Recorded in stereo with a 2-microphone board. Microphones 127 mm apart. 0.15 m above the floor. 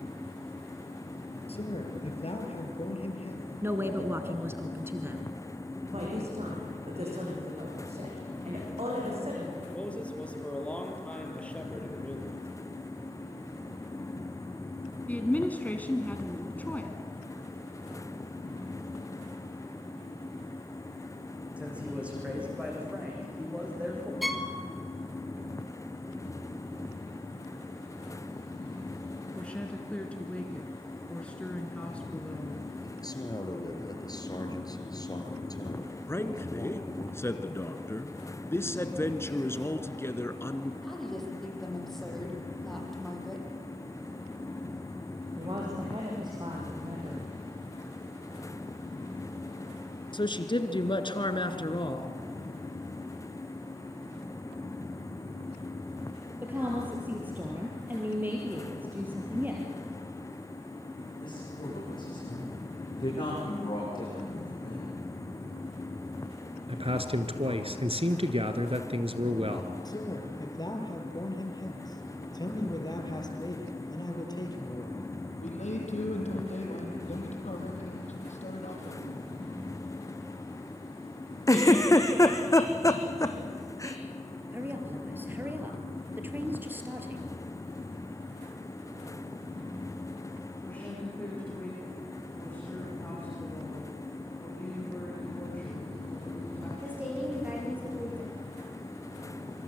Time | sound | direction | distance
1.5 | a man speaking | 55° left (ahead or behind) | 4 m
3.6 | a woman speaking | 20° right (ahead or behind) | 1.6 m
5.9 | a woman speaking | 55° right (ahead or behind) | 8.5 m
9.7 | a man speaking | 10° left (ahead or behind) | 4 m
15.1 | a woman speaking | 15° left (ahead or behind) | 1.2 m
21.6 | a man speaking | 10° right (ahead or behind) | 8.5 m
24.2 | a violin | centre (ahead or behind) | 1.3 m
29.4 | a woman speaking | 10° left (ahead or behind) | 1.9 m
32.8 | a man speaking | 30° left (ahead or behind) | 3 m
36.1 | a man speaking | 20° left (ahead or behind) | 1.6 m
40.8 | a woman speaking | 5° left (ahead or behind) | 6 m
45.4 | a man speaking | 35° right (ahead or behind) | 4.5 m
50.1 | a woman speaking | 40° left (ahead or behind) | 1.8 m
56.4 | a woman speaking | 15° right (ahead or behind) | 3 m
61.2 | a woman speaking | 40° left (ahead or behind) | 8 m
66.7 | a man speaking | 50° right (ahead or behind) | 1.9 m
69.8 | a man speaking | 30° left (ahead or behind) | 4 m
75.4 | a man speaking | 65° left (ahead or behind) | 5.5 m
81.5 | a giggle | 25° left (ahead or behind) | 1.9 m
84.5 | a woman speaking | 15° right (ahead or behind) | 3 m
90.6 | a woman speaking | 15° left (ahead or behind) | 9.5 m
96.8 | a woman speaking | 10° right (ahead or behind) | 9 m